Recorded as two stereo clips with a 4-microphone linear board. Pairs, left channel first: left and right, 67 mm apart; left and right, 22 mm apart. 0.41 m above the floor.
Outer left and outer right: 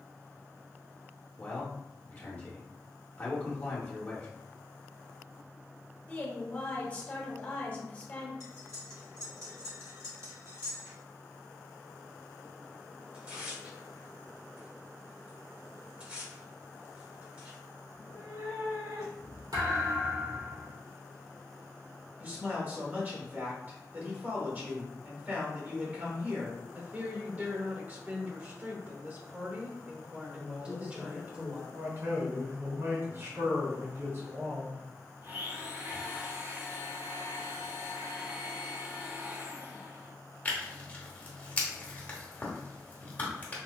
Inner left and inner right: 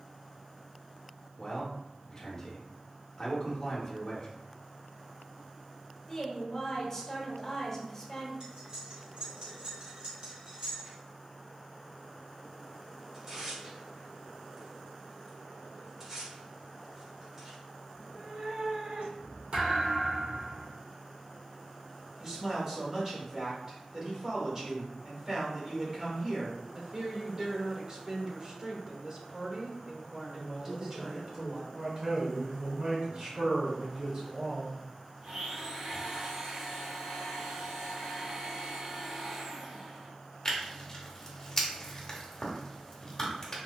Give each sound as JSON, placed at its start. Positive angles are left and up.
{"t": 1.4, "sound": "a man speaking", "side_deg": 20, "distance_m": 0.8}
{"t": 6.1, "sound": "a woman speaking", "side_deg": 20, "distance_m": 0.9}
{"t": 8.4, "sound": "cutlery clinking", "side_deg": -50, "distance_m": 1.5}
{"t": 13.1, "sound": "tearing paper", "side_deg": -20, "distance_m": 1.5}
{"t": 17.9, "sound": "a cat meowing", "side_deg": -65, "distance_m": 0.9}
{"t": 19.5, "sound": "a thud", "side_deg": -75, "distance_m": 1.6}
{"t": 22.2, "sound": "a man speaking", "side_deg": -30, "distance_m": 1.2}
{"t": 26.8, "sound": "a woman speaking", "side_deg": -30, "distance_m": 0.8}
{"t": 30.3, "sound": "a woman speaking", "side_deg": -20, "distance_m": 1.2}
{"t": 31.7, "sound": "a man speaking", "side_deg": -45, "distance_m": 1.3}
{"t": 35.2, "sound": "a blender", "side_deg": -35, "distance_m": 1.2}
{"t": 40.5, "sound": "tearing paper", "side_deg": 25, "distance_m": 0.9}